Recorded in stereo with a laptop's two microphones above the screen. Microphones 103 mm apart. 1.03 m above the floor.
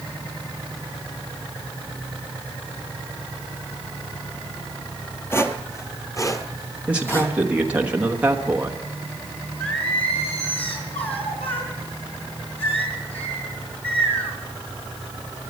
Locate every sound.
5.3 s footsteps: 25° left (ahead or behind), 1.1 m; by 7.3 s 30° left (ahead or behind), 1.5 m
6.9 s a man speaking: 10° right (ahead or behind), 1.3 m
9.6 s singing: 70° left (ahead or behind), 4.5 m